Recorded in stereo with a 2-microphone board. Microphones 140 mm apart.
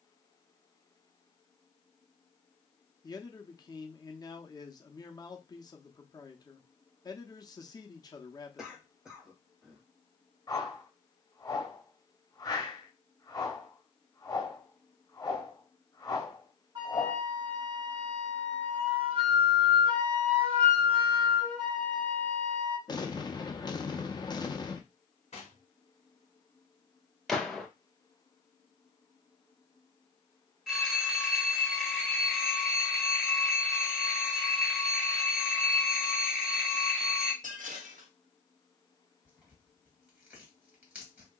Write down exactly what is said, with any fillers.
The editor became, and now is, a mere mouthpiece of the proprietor. Editors succeed each other rapidly.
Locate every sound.
3.0 s a man speaking: 30° left (ahead or behind), 0.7 m
8.6 s a cough: 5° right (ahead or behind), 1.2 m
10.5 s a whoosh: 25° left (ahead or behind), 1.0 m
16.8 s a flute: 30° right (ahead or behind), 1.9 m
22.9 s an explosion: 30° left (ahead or behind), 0.6 m
25.3 s knocking: 50° left (ahead or behind), 1.1 m
27.3 s a gunshot: 5° left (ahead or behind), 0.6 m
30.7 s a phone ringing: centre (ahead or behind), 1.2 m
37.4 s dishes clattering: 65° right (ahead or behind), 1.4 m
39.2 s tearing paper: 15° right (ahead or behind), 1.5 m